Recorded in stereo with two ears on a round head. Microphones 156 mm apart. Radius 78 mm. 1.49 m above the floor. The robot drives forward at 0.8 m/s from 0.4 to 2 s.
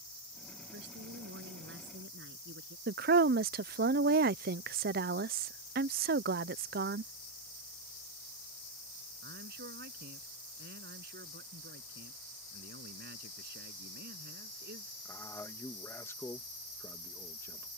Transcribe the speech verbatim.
First thing in the morning and last thing at night, you would hear... The crow must have flown away, I think, said Alice. I'm so glad it's gone. I'm sure I can't, and I'm sure Button Bright can't, and the only magic the Shaggy Man has is... Ah, you rascal, cried the old gentleman.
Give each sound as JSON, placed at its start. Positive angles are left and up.
{"t": 0.7, "sound": "a woman speaking", "side_deg": -75}
{"t": 2.9, "sound": "a woman speaking", "side_deg": -55}
{"t": 9.2, "sound": "a man speaking", "side_deg": -60}
{"t": 15.1, "sound": "a man speaking", "side_deg": 15}